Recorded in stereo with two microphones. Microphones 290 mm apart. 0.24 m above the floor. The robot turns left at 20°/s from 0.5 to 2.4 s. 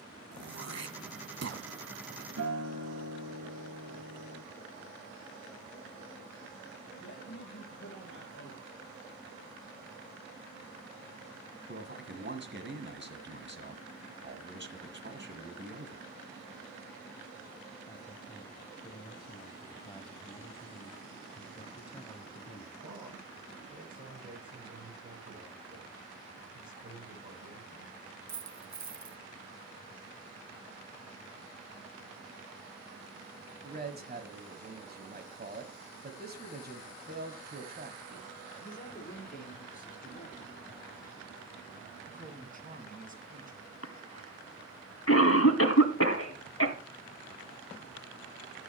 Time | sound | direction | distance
0.3 | throat clearing | 65° right (ahead or behind) | 0.7 m
2.4 | a guitar | 70° right (ahead or behind) | 2 m
7.0 | a man speaking | 45° left (ahead or behind) | 3.5 m
11.7 | a man speaking | 40° right (ahead or behind) | 1.9 m
17.9 | a man speaking | 15° left (ahead or behind) | 1.2 m
22.8 | a man speaking | 40° right (ahead or behind) | 8.5 m
28.3 | a dropped coin | 70° right (ahead or behind) | 1.0 m
33.6 | a man speaking | 35° right (ahead or behind) | 1.4 m
38.6 | a man speaking | 30° left (ahead or behind) | 4.5 m
42.1 | a man speaking | 30° right (ahead or behind) | 2.5 m
43.8 | a cough | 55° left (ahead or behind) | 1.5 m